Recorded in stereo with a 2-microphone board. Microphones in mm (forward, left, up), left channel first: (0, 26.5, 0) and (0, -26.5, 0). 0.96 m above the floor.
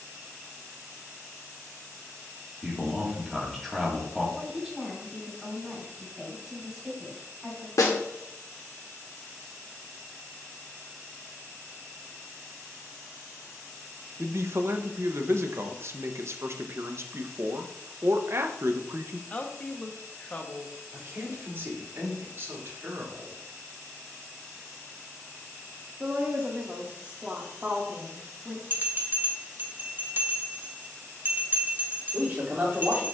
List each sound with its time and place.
2.6 s a man speaking: 5° left (ahead or behind), 1.6 m
4.3 s a woman speaking: 5° right (ahead or behind), 4 m
7.8 s a snare drum: 70° left (ahead or behind), 1.1 m
14.2 s a man speaking: 50° right (ahead or behind), 0.7 m
19.3 s a woman speaking: 25° left (ahead or behind), 0.8 m
20.9 s a woman speaking: 45° right (ahead or behind), 2.5 m
26.0 s a woman speaking: 20° right (ahead or behind), 1.5 m
28.7 s a bell: 35° right (ahead or behind), 1.3 m
32.1 s a man speaking: 30° right (ahead or behind), 2.5 m